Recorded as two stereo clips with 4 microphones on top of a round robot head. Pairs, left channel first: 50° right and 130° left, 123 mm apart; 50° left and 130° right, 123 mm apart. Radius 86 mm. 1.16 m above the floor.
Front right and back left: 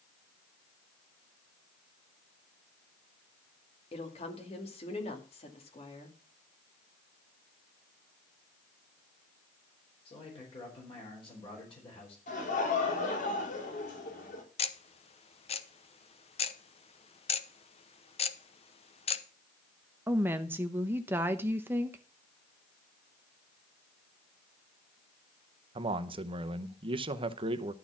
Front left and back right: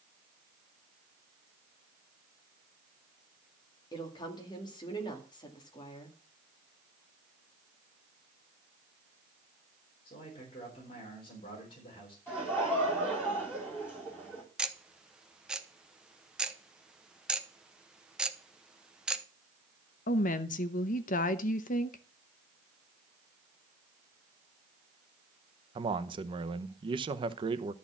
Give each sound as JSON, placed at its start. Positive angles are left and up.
{"t": 3.9, "sound": "a woman speaking", "azimuth_deg": -5, "distance_m": 2.5}
{"t": 10.1, "sound": "a man speaking", "azimuth_deg": 0, "distance_m": 4.0}
{"t": 12.3, "sound": "laughter", "azimuth_deg": -25, "distance_m": 4.5}
{"t": 14.6, "sound": "ticking", "azimuth_deg": -50, "distance_m": 0.9}
{"t": 20.1, "sound": "a woman speaking", "azimuth_deg": 60, "distance_m": 0.8}
{"t": 25.8, "sound": "a man speaking", "azimuth_deg": 180, "distance_m": 0.8}